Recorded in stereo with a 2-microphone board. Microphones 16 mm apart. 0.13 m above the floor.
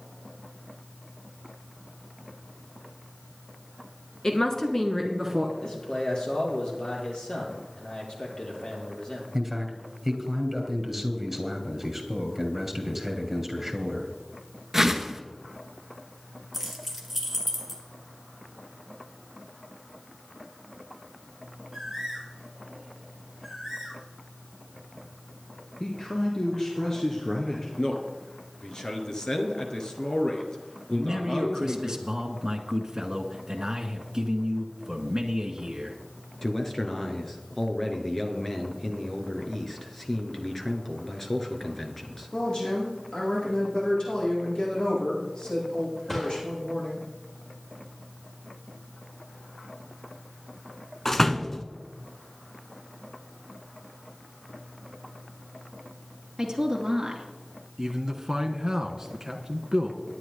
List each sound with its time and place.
4.2 s a woman speaking: 45° left (ahead or behind), 1.7 m; by 5.5 s 15° right (ahead or behind), 1.6 m
5.6 s a man speaking: 65° left (ahead or behind), 4.5 m
9.3 s a man speaking: 10° right (ahead or behind), 2.5 m
14.7 s a whoosh: 20° right (ahead or behind), 1.1 m
16.5 s keys jangling: centre (ahead or behind), 1.8 m
21.7 s a bird: 10° left (ahead or behind), 7.5 m
25.8 s a man speaking: 40° left (ahead or behind), 1.9 m
27.8 s a man speaking: 50° left (ahead or behind), 2.5 m
30.9 s a man speaking: 30° right (ahead or behind), 1.4 m
36.4 s a man speaking: 20° left (ahead or behind), 2.0 m
42.3 s a woman speaking: 65° left (ahead or behind), 6.5 m
46.1 s a gunshot: 25° left (ahead or behind), 3.5 m
51.0 s a door slam: 20° left (ahead or behind), 0.8 m
56.4 s a woman speaking: 30° right (ahead or behind), 2 m
57.8 s a man speaking: 25° right (ahead or behind), 1.1 m